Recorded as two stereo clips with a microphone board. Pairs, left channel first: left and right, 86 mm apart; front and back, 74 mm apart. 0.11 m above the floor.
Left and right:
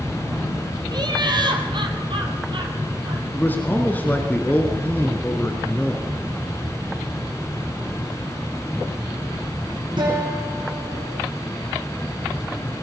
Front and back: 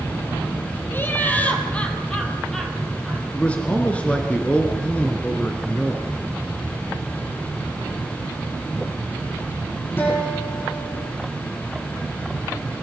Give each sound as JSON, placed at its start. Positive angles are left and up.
{"t": 0.9, "sound": "laughter", "azimuth_deg": -60, "distance_m": 3.5}
{"t": 3.3, "sound": "a man speaking", "azimuth_deg": 50, "distance_m": 1.9}
{"t": 10.0, "sound": "a guitar", "azimuth_deg": -60, "distance_m": 7.5}